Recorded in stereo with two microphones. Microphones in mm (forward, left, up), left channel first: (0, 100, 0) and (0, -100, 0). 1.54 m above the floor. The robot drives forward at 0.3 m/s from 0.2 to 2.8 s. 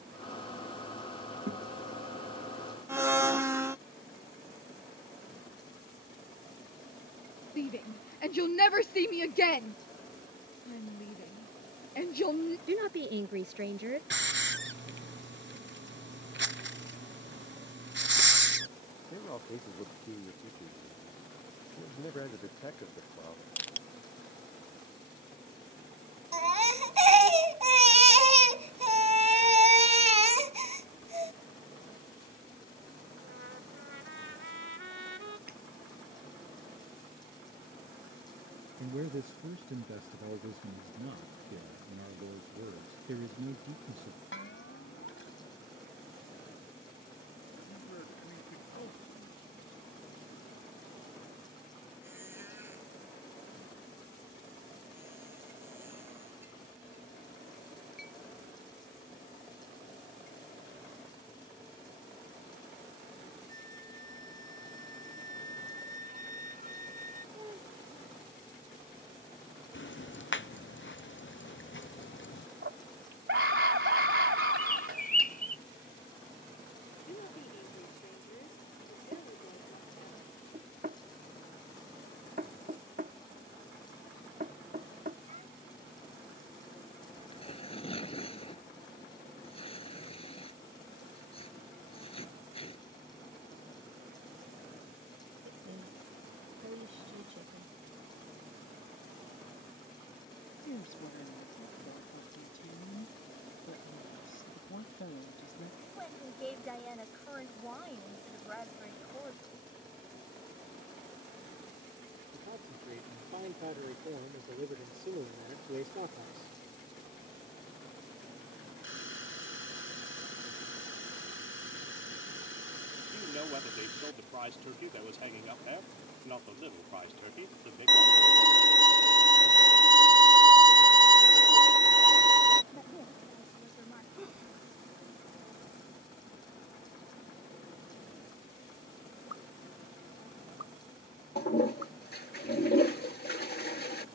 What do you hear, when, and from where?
1.5 s a guitar: 75° right (ahead or behind)
2.9 s a blender: 10° right (ahead or behind)
7.6 s a shout: 50° left (ahead or behind)
12.7 s a woman speaking: 60° right (ahead or behind)
14.1 s a hiss: 65° right (ahead or behind)
19.1 s a man speaking: 20° left (ahead or behind)
23.6 s crushing: 10° left (ahead or behind)
26.3 s a baby crying: 30° right (ahead or behind)
33.2 s a trumpet: 75° right (ahead or behind)
35.5 s breaking glass: 50° right (ahead or behind)
38.8 s a man speaking: 80° right
44.3 s a bell: 80° left
47.6 s a man speaking: 80° left
52.0 s a squeak: 10° right (ahead or behind)
58.0 s a clink: 55° right (ahead or behind)
63.5 s a flute: 45° right (ahead or behind)
67.3 s a child speaking: 25° right (ahead or behind)
69.7 s ticking: 70° left (ahead or behind)
72.6 s a scream: 80° right
74.6 s a bird: 45° left (ahead or behind)
77.1 s a woman speaking: 45° left (ahead or behind)
79.1 s knocking: 50° right (ahead or behind)
85.3 s a child speaking: 35° right (ahead or behind)
87.2 s tearing paper: 30° left (ahead or behind)
95.5 s a woman speaking: 85° right
100.7 s a woman speaking: 75° left (ahead or behind)
105.8 s a woman speaking: 5° left (ahead or behind)
112.3 s a man speaking: 45° right (ahead or behind)
118.8 s a hiss: 75° left (ahead or behind)
123.1 s a man speaking: 35° right (ahead or behind)
127.9 s a violin: 20° right (ahead or behind)
132.7 s a woman speaking: 15° left (ahead or behind)
134.2 s a sneeze: 5° right (ahead or behind)
139.3 s a pop: 85° left
141.3 s a toilet flushing: 55° left (ahead or behind)